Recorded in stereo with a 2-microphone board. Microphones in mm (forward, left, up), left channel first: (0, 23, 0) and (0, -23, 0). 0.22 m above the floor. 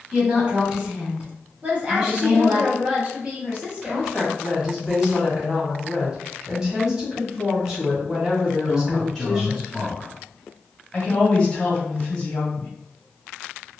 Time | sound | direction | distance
0.1 | a woman speaking | 25° right (ahead or behind) | 1.3 m
1.6 | a woman speaking | 30° right (ahead or behind) | 1.0 m
3.8 | a woman speaking | 20° right (ahead or behind) | 1.4 m
8.7 | a man speaking | 5° left (ahead or behind) | 1.9 m
10.9 | a woman speaking | 20° left (ahead or behind) | 1.4 m